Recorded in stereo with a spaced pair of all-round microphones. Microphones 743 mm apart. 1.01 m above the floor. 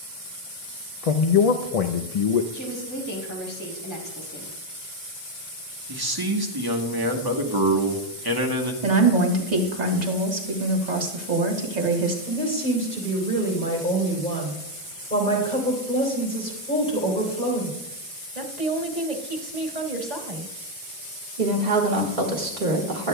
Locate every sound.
1.0 s a man speaking: 55° left (ahead or behind), 0.6 m
2.5 s a woman speaking: 25° left (ahead or behind), 4 m
5.9 s a man speaking: 30° right (ahead or behind), 1.2 m
8.8 s a woman speaking: 65° right (ahead or behind), 1.4 m
12.3 s a woman speaking: 5° left (ahead or behind), 3.5 m
18.4 s a woman speaking: 65° right (ahead or behind), 1.6 m
21.4 s a woman speaking: 70° right (ahead or behind), 1.2 m